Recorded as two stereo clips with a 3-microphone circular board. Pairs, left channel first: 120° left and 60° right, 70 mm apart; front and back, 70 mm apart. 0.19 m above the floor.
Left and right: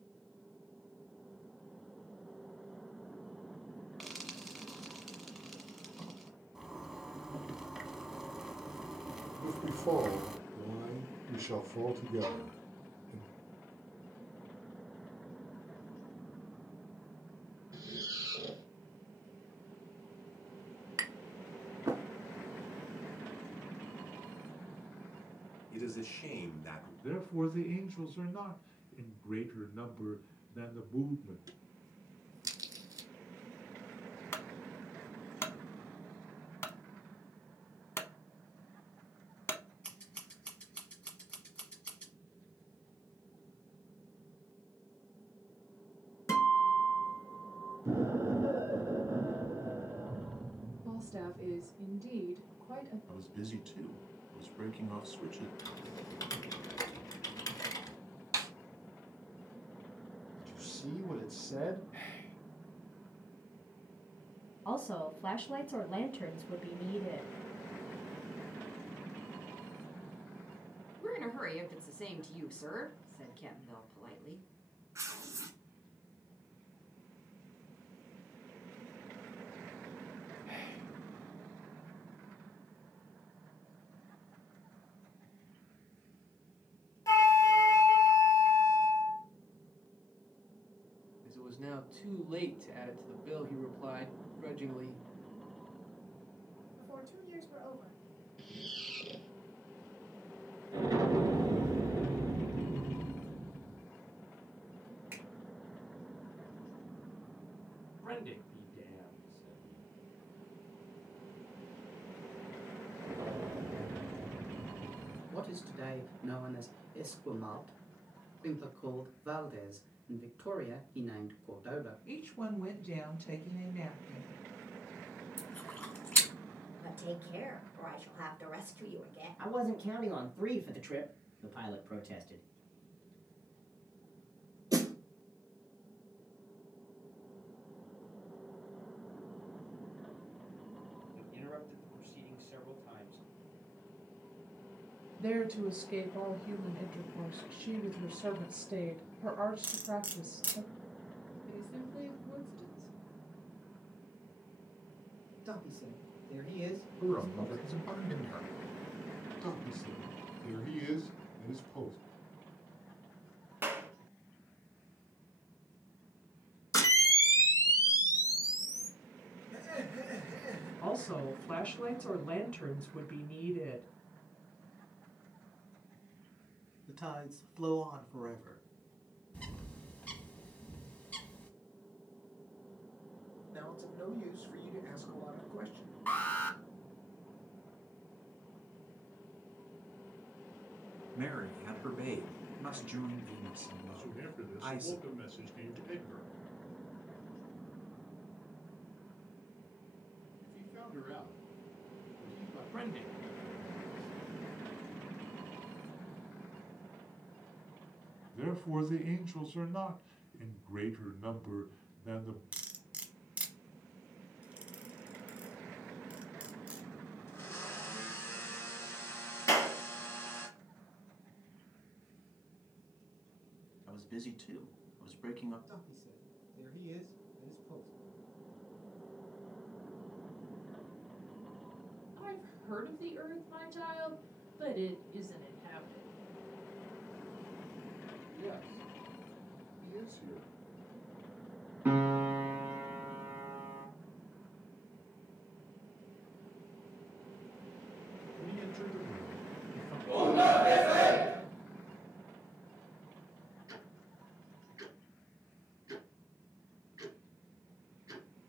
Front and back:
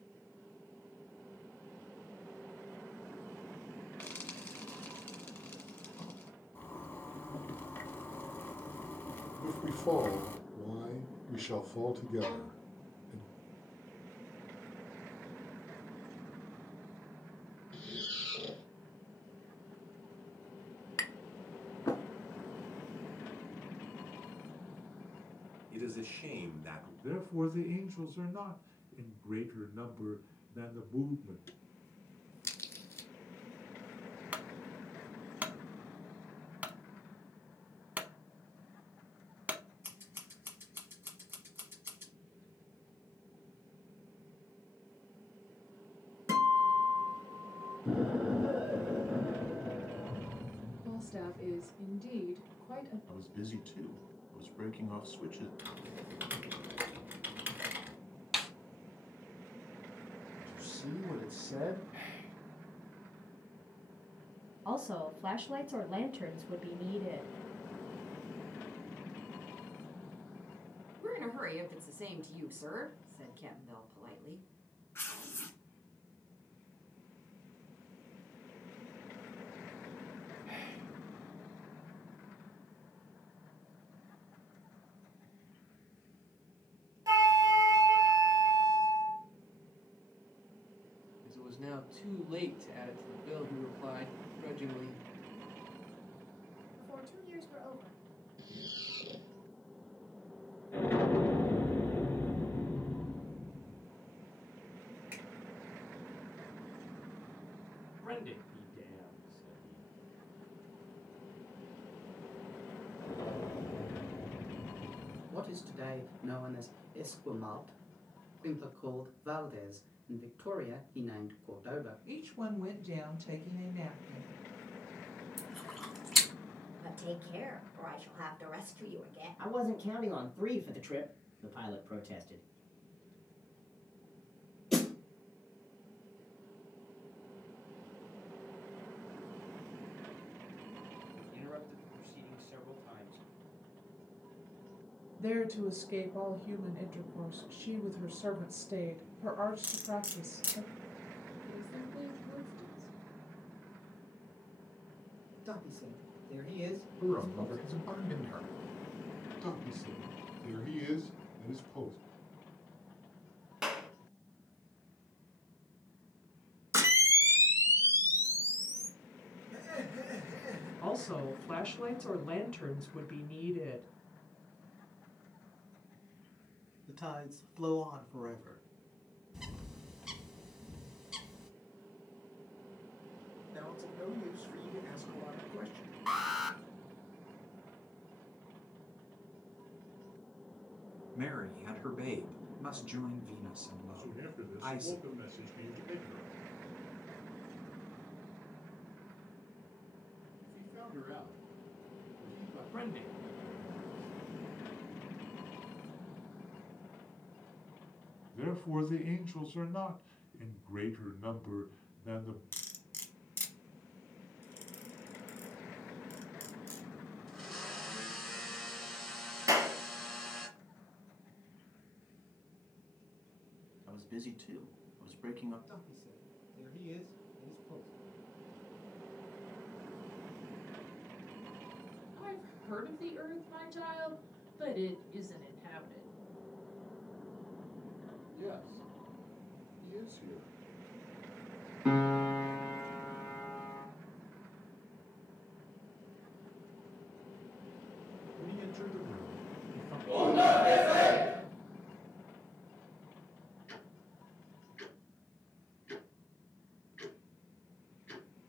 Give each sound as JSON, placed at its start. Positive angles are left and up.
{"t": 4.0, "sound": "frying", "azimuth_deg": 35, "distance_m": 1.3}
{"t": 6.5, "sound": "a zipper", "azimuth_deg": 20, "distance_m": 0.6}
{"t": 9.4, "sound": "a man speaking", "azimuth_deg": -85, "distance_m": 2.5}
{"t": 12.2, "sound": "a violin", "azimuth_deg": -60, "distance_m": 2.0}
{"t": 17.7, "sound": "a squeak", "azimuth_deg": -70, "distance_m": 1.8}
{"t": 21.0, "sound": "tapping", "azimuth_deg": -30, "distance_m": 0.6}
{"t": 25.7, "sound": "a man speaking", "azimuth_deg": 135, "distance_m": 1.5}
{"t": 27.0, "sound": "a man speaking", "azimuth_deg": -175, "distance_m": 1.8}
{"t": 31.5, "sound": "a crack", "azimuth_deg": -50, "distance_m": 0.7}
{"t": 34.3, "sound": "a clunk", "azimuth_deg": 130, "distance_m": 0.6}
{"t": 39.8, "sound": "scissors", "azimuth_deg": 175, "distance_m": 1.5}
{"t": 46.3, "sound": "a guitar", "azimuth_deg": 150, "distance_m": 1.8}
{"t": 47.9, "sound": "an explosion", "azimuth_deg": -105, "distance_m": 1.1}
{"t": 50.8, "sound": "a woman speaking", "azimuth_deg": -80, "distance_m": 2.5}
{"t": 53.1, "sound": "a man speaking", "azimuth_deg": 5, "distance_m": 1.2}
{"t": 55.6, "sound": "typing on a keyboard", "azimuth_deg": 125, "distance_m": 1.2}
{"t": 58.3, "sound": "a snare drum", "azimuth_deg": -90, "distance_m": 0.8}
{"t": 60.4, "sound": "a man speaking", "azimuth_deg": -150, "distance_m": 1.2}
{"t": 61.9, "sound": "whispering", "azimuth_deg": 140, "distance_m": 1.7}
{"t": 64.7, "sound": "a woman speaking", "azimuth_deg": 145, "distance_m": 1.0}
{"t": 71.0, "sound": "a woman speaking", "azimuth_deg": 180, "distance_m": 1.6}
{"t": 75.0, "sound": "tearing paper", "azimuth_deg": -45, "distance_m": 1.7}
{"t": 80.5, "sound": "whispering", "azimuth_deg": -115, "distance_m": 1.7}
{"t": 87.1, "sound": "a flute", "azimuth_deg": 150, "distance_m": 0.5}
{"t": 91.2, "sound": "a man speaking", "azimuth_deg": -115, "distance_m": 1.2}
{"t": 96.8, "sound": "a woman speaking", "azimuth_deg": -85, "distance_m": 2.5}
{"t": 98.4, "sound": "a squeak", "azimuth_deg": -150, "distance_m": 0.5}
{"t": 100.7, "sound": "an explosion", "azimuth_deg": -55, "distance_m": 1.8}
{"t": 105.1, "sound": "a finger snap", "azimuth_deg": -120, "distance_m": 3.0}
{"t": 108.0, "sound": "a man speaking", "azimuth_deg": 65, "distance_m": 1.8}
{"t": 113.0, "sound": "an explosion", "azimuth_deg": -25, "distance_m": 0.9}
{"t": 115.3, "sound": "a man speaking", "azimuth_deg": -120, "distance_m": 2.5}
{"t": 122.0, "sound": "a woman speaking", "azimuth_deg": 170, "distance_m": 1.6}
{"t": 125.4, "sound": "chewing", "azimuth_deg": 90, "distance_m": 1.8}
{"t": 126.8, "sound": "a woman speaking", "azimuth_deg": -120, "distance_m": 3.0}
{"t": 129.4, "sound": "a man speaking", "azimuth_deg": -130, "distance_m": 2.0}
{"t": 134.7, "sound": "a snare drum", "azimuth_deg": -85, "distance_m": 2.0}
{"t": 141.1, "sound": "a man speaking", "azimuth_deg": -115, "distance_m": 3.0}
{"t": 145.2, "sound": "a woman speaking", "azimuth_deg": -130, "distance_m": 2.5}
{"t": 149.6, "sound": "cutlery clinking", "azimuth_deg": -120, "distance_m": 1.3}
{"t": 151.4, "sound": "a woman speaking", "azimuth_deg": -150, "distance_m": 1.9}
{"t": 155.4, "sound": "a man speaking", "azimuth_deg": -125, "distance_m": 2.5}
{"t": 157.0, "sound": "a man speaking", "azimuth_deg": 55, "distance_m": 1.2}
{"t": 159.4, "sound": "a man speaking", "azimuth_deg": 55, "distance_m": 1.6}
{"t": 163.6, "sound": "a clap", "azimuth_deg": -100, "distance_m": 1.1}
{"t": 166.7, "sound": "a camera shutter", "azimuth_deg": 140, "distance_m": 1.6}
{"t": 169.5, "sound": "laughter", "azimuth_deg": -110, "distance_m": 3.0}
{"t": 170.8, "sound": "a woman speaking", "azimuth_deg": 65, "distance_m": 1.9}
{"t": 176.9, "sound": "a man speaking", "azimuth_deg": -120, "distance_m": 1.1}
{"t": 179.3, "sound": "a bird", "azimuth_deg": 115, "distance_m": 1.0}
{"t": 183.5, "sound": "a man speaking", "azimuth_deg": -115, "distance_m": 2.0}
{"t": 186.1, "sound": "an alarm", "azimuth_deg": 95, "distance_m": 0.7}
{"t": 191.2, "sound": "a man speaking", "azimuth_deg": -115, "distance_m": 1.5}
{"t": 193.9, "sound": "a man speaking", "azimuth_deg": -145, "distance_m": 2.0}
{"t": 200.4, "sound": "a man speaking", "azimuth_deg": -125, "distance_m": 3.0}
{"t": 202.7, "sound": "a man speaking", "azimuth_deg": 40, "distance_m": 1.2}
{"t": 208.3, "sound": "a man speaking", "azimuth_deg": -10, "distance_m": 1.0}
{"t": 212.5, "sound": "cutlery clinking", "azimuth_deg": -10, "distance_m": 0.9}
{"t": 217.3, "sound": "a blender", "azimuth_deg": 85, "distance_m": 1.6}
{"t": 219.5, "sound": "a clap", "azimuth_deg": 155, "distance_m": 2.0}
{"t": 223.9, "sound": "a man speaking", "azimuth_deg": -175, "distance_m": 1.2}
{"t": 225.7, "sound": "a man speaking", "azimuth_deg": -60, "distance_m": 2.0}
{"t": 232.2, "sound": "a woman speaking", "azimuth_deg": -95, "distance_m": 2.5}
{"t": 238.3, "sound": "a man speaking", "azimuth_deg": -120, "distance_m": 2.5}
{"t": 241.8, "sound": "a piano", "azimuth_deg": -110, "distance_m": 1.5}
{"t": 248.4, "sound": "a man speaking", "azimuth_deg": -155, "distance_m": 2.5}
{"t": 250.1, "sound": "a shout", "azimuth_deg": -120, "distance_m": 3.0}
{"t": 253.7, "sound": "ticking", "azimuth_deg": -65, "distance_m": 2.5}